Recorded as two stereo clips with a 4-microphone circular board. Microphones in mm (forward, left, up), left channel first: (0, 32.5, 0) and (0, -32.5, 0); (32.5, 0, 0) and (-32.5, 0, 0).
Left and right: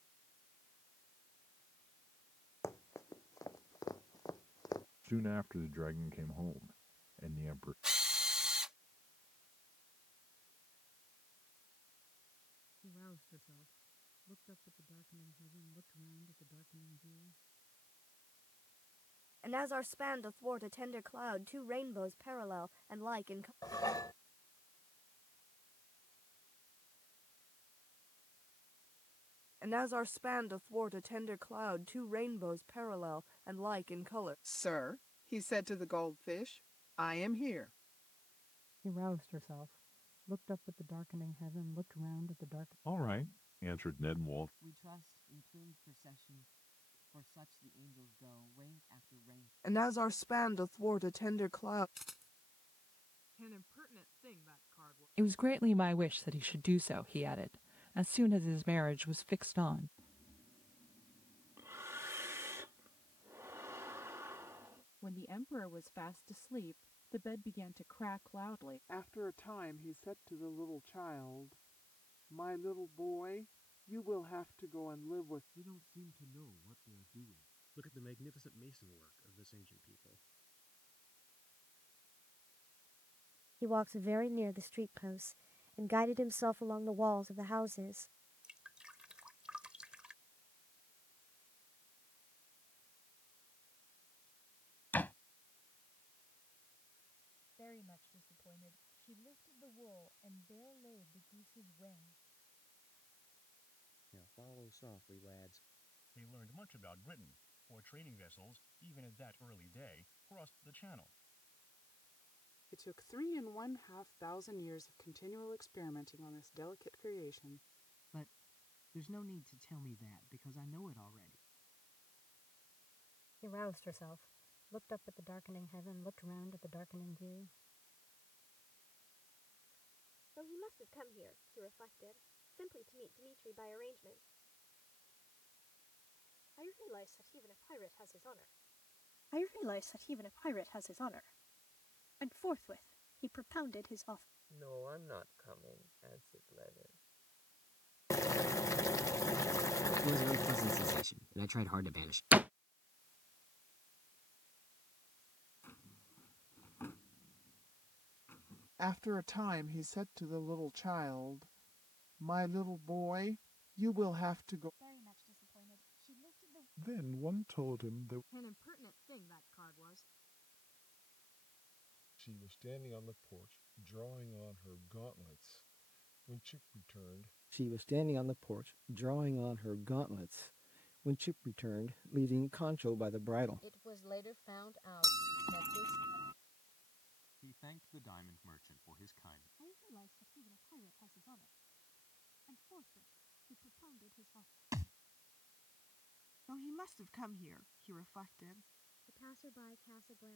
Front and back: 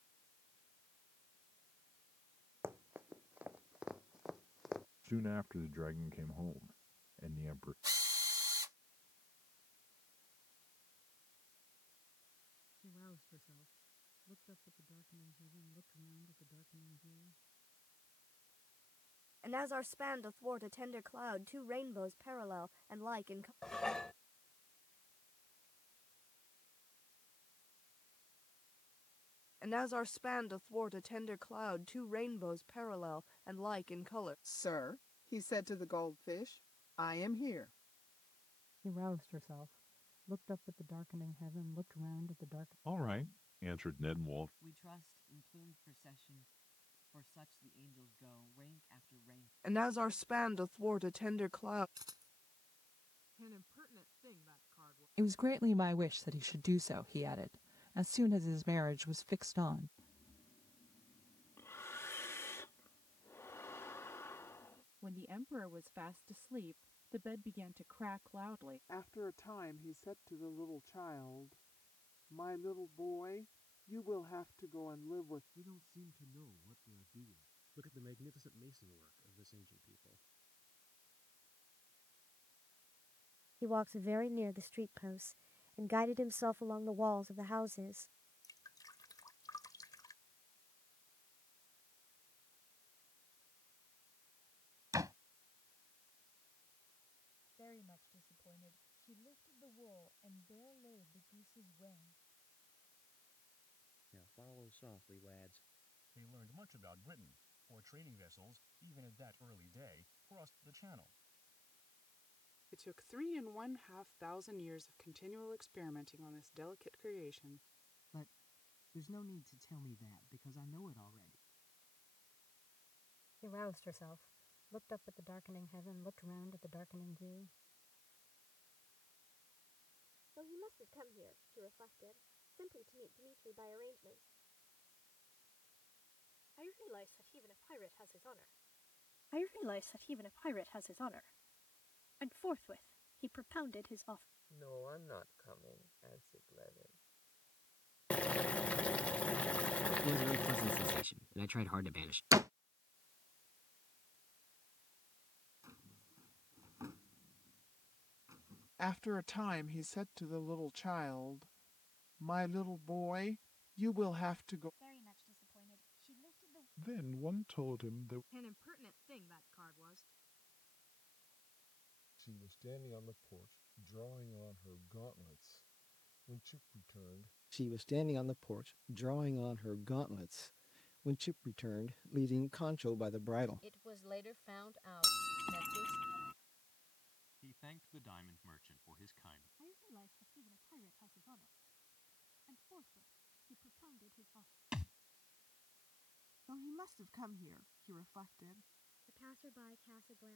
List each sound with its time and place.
2.6 s running footsteps: 130° left; by 4.9 s 85° left
5.0 s a man speaking: 135° right
7.8 s a drill: 170° right
12.8 s a woman speaking: 35° left
19.4 s a woman speaking: 135° right
23.6 s dishes clattering: 80° left
29.6 s a woman speaking: 70° right
34.5 s a woman speaking: 10° left
38.8 s a woman speaking: 135° right
42.9 s a man speaking: 105° left
44.6 s a man speaking: 85° right
49.6 s a woman speaking: 105° left
52.0 s a camera shutter: 175° right
53.4 s a woman speaking: 155° right
55.2 s a woman speaking: 150° right
60.0 s breathing: 45° right
65.0 s a woman speaking: 125° left
68.9 s a woman speaking: 30° left
75.5 s a man speaking: 155° right
77.8 s a man speaking: 170° left
83.6 s a woman speaking: 135° right
88.4 s dripping: 15° right
94.9 s a door slam: 150° left
97.6 s a woman speaking: 35° left
104.1 s a man speaking: 65° left
106.2 s a man speaking: 155° left
112.7 s a woman speaking: 95° left
118.1 s a man speaking: 20° left
123.4 s a woman speaking: 45° left
130.4 s a woman speaking: 170° left
136.6 s a woman speaking: 60° left
139.3 s a woman speaking: 55° left
144.5 s a woman speaking: 40° right
148.1 s boiling: 65° left
150.0 s a man speaking: 115° right
152.3 s a door slam: 155° right
155.6 s a drawer: 145° left
158.8 s a woman speaking: 90° right
164.8 s a woman speaking: 90° right
166.8 s a man speaking: 110° right
168.3 s a woman speaking: 100° left
172.2 s a man speaking: 10° left
177.5 s a man speaking: 85° right
183.6 s a woman speaking: 90° left
185.0 s a bell: 90° right
187.4 s a man speaking: 75° left
189.6 s a woman speaking: 110° left
194.7 s a thud: 105° right
196.5 s a woman speaking: 175° right
199.1 s a woman speaking: 115° left